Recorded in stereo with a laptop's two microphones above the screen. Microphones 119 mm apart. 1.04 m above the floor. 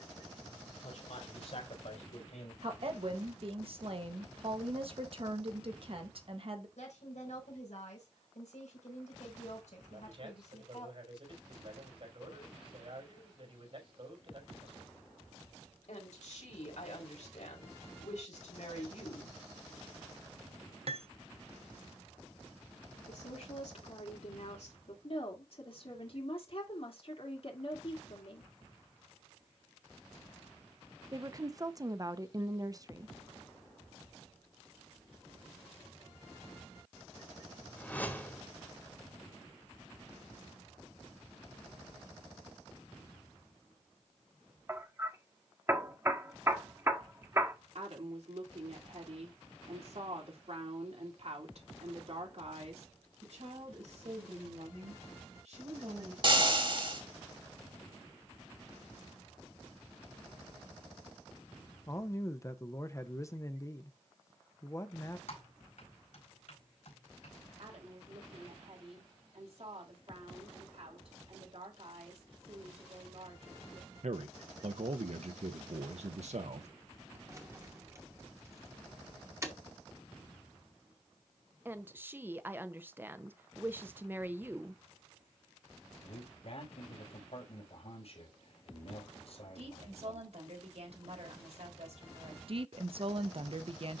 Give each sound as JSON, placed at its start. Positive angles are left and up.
{"t": 0.8, "sound": "a man speaking", "side_deg": 65, "distance_m": 3.5}
{"t": 2.6, "sound": "a woman speaking", "side_deg": -50, "distance_m": 1.3}
{"t": 6.8, "sound": "a woman speaking", "side_deg": 80, "distance_m": 5.0}
{"t": 9.9, "sound": "a man speaking", "side_deg": -50, "distance_m": 6.0}
{"t": 15.9, "sound": "a woman speaking", "side_deg": 80, "distance_m": 4.0}
{"t": 20.9, "sound": "cutlery clinking", "side_deg": -60, "distance_m": 0.6}
{"t": 23.1, "sound": "a woman speaking", "side_deg": 70, "distance_m": 2.5}
{"t": 25.0, "sound": "a woman speaking", "side_deg": 50, "distance_m": 2.5}
{"t": 31.1, "sound": "a woman speaking", "side_deg": -30, "distance_m": 0.5}
{"t": 37.8, "sound": "a whoosh", "side_deg": 15, "distance_m": 2.5}
{"t": 44.7, "sound": "hammering", "side_deg": -20, "distance_m": 1.5}
{"t": 47.8, "sound": "a woman speaking", "side_deg": -65, "distance_m": 2.5}
{"t": 53.2, "sound": "a woman speaking", "side_deg": -65, "distance_m": 5.0}
{"t": 56.2, "sound": "frying", "side_deg": -45, "distance_m": 1.2}
{"t": 61.9, "sound": "a man speaking", "side_deg": 25, "distance_m": 0.6}
{"t": 65.3, "sound": "typing on a keyboard", "side_deg": 70, "distance_m": 5.0}
{"t": 67.6, "sound": "a woman speaking", "side_deg": -55, "distance_m": 5.0}
{"t": 74.0, "sound": "a man speaking", "side_deg": -70, "distance_m": 0.6}
{"t": 77.3, "sound": "keys jangling", "side_deg": -25, "distance_m": 2.0}
{"t": 81.7, "sound": "a woman speaking", "side_deg": -15, "distance_m": 0.7}
{"t": 86.0, "sound": "a man speaking", "side_deg": 60, "distance_m": 5.0}
{"t": 89.5, "sound": "a woman speaking", "side_deg": -65, "distance_m": 3.5}
{"t": 92.5, "sound": "a woman speaking", "side_deg": -50, "distance_m": 0.6}